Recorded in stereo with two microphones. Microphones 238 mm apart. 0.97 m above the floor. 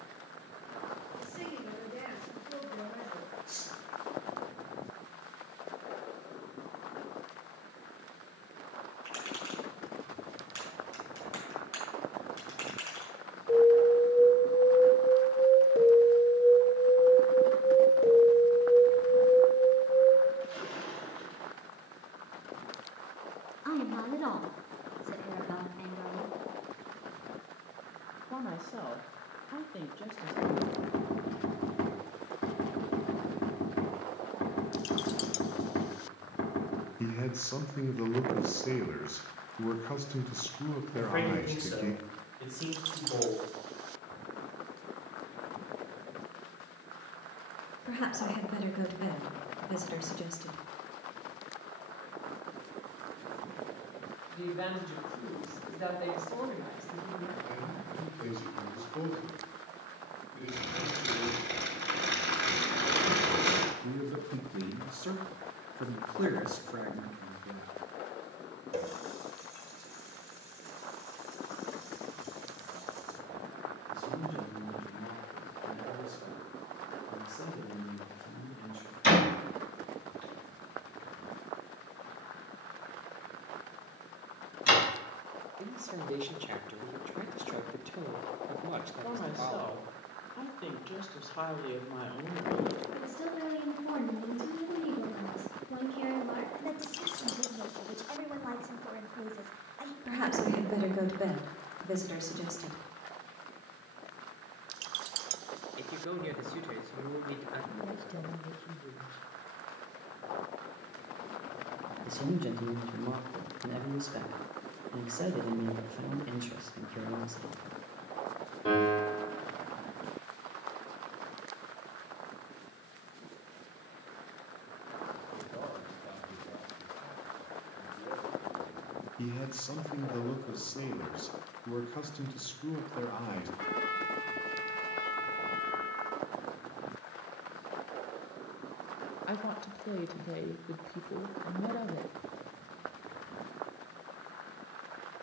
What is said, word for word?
The singing and the dance fulfilled their measure. I am not at all, said Arabella angrily. For myself, I think just as He had something of the look of sailors who were accustomed to screw up their eyes to think so. Gain. It seems too bold. Perhaps I had better go to bed, the visitor suggested. The advantage of crews is that they disorganize the human mind. And keep things at your disposal. It is we are but completing a circle from the clearest fragment of black. This one gentleman was remarkable in every respect, and excited in the profound interest. In this foundation chapter, we have tried to strike the tone of much that For is to follow. I think just as highly of my own ability. I'm still very informed in these two little Negro girls. One Carrie Mark, that disgusting good nature which everyone likes him for and praises. I Perhaps I had better go to bed, the visitor suggested. If you go near the suitors, you will meet a light down in the keyboard. This young gentleman was remarkable in every respect, and excited in me a profound interest and curiosity. He had something of the look of sailors who were accustomed to screw up their eyes. I want to play today, good people, and what of it?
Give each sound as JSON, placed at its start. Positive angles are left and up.
{"t": 1.2, "sound": "a woman speaking", "side_deg": 40, "distance_m": 4.5}
{"t": 3.5, "sound": "cutlery clinking", "side_deg": 65, "distance_m": 5.0}
{"t": 9.1, "sound": "tapping", "side_deg": 70, "distance_m": 4.5}
{"t": 13.5, "sound": "an alarm", "side_deg": 55, "distance_m": 1.4}
{"t": 20.4, "sound": "a splash", "side_deg": 20, "distance_m": 3.5}
{"t": 23.6, "sound": "a woman speaking", "side_deg": 10, "distance_m": 1.6}
{"t": 28.3, "sound": "a woman speaking", "side_deg": 10, "distance_m": 0.7}
{"t": 30.4, "sound": "knocking", "side_deg": 65, "distance_m": 1.3}
{"t": 37.0, "sound": "a man speaking", "side_deg": 10, "distance_m": 0.8}
{"t": 40.9, "sound": "a man speaking", "side_deg": 65, "distance_m": 3.0}
{"t": 47.9, "sound": "a woman speaking", "side_deg": 75, "distance_m": 1.2}
{"t": 54.3, "sound": "a woman speaking", "side_deg": 60, "distance_m": 5.5}
{"t": 57.4, "sound": "a man speaking", "side_deg": 60, "distance_m": 4.0}
{"t": 60.5, "sound": "crumpling", "side_deg": -45, "distance_m": 1.7}
{"t": 63.8, "sound": "a man speaking", "side_deg": -70, "distance_m": 0.9}
{"t": 68.7, "sound": "a running tap", "side_deg": -25, "distance_m": 1.7}
{"t": 73.9, "sound": "a man speaking", "side_deg": 80, "distance_m": 2.0}
{"t": 79.0, "sound": "a door slam", "side_deg": 35, "distance_m": 4.0}
{"t": 85.6, "sound": "a man speaking", "side_deg": -30, "distance_m": 0.8}
{"t": 89.0, "sound": "a woman speaking", "side_deg": 25, "distance_m": 1.3}
{"t": 92.9, "sound": "a woman speaking", "side_deg": 65, "distance_m": 1.5}
{"t": 96.6, "sound": "a woman speaking", "side_deg": -15, "distance_m": 1.1}
{"t": 100.0, "sound": "a woman speaking", "side_deg": -15, "distance_m": 1.7}
{"t": 105.8, "sound": "a man speaking", "side_deg": -55, "distance_m": 0.8}
{"t": 107.7, "sound": "a man speaking", "side_deg": 35, "distance_m": 0.7}
{"t": 112.0, "sound": "a man speaking", "side_deg": -35, "distance_m": 1.0}
{"t": 118.7, "sound": "a piano", "side_deg": 20, "distance_m": 3.0}
{"t": 125.3, "sound": "a man speaking", "side_deg": 45, "distance_m": 3.0}
{"t": 129.2, "sound": "a man speaking", "side_deg": 20, "distance_m": 0.9}
{"t": 133.6, "sound": "a trumpet", "side_deg": 65, "distance_m": 1.8}
{"t": 139.3, "sound": "a woman speaking", "side_deg": 45, "distance_m": 0.5}